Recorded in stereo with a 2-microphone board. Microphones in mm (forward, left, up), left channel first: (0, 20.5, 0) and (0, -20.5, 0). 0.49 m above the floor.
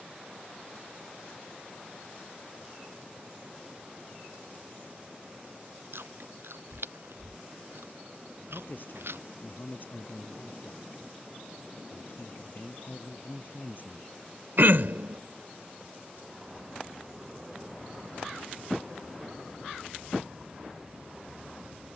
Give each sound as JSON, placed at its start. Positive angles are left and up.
{"t": 5.9, "sound": "chewing", "side_deg": -70}
{"t": 8.5, "sound": "a man speaking", "side_deg": 55}
{"t": 14.6, "sound": "throat clearing", "side_deg": -60}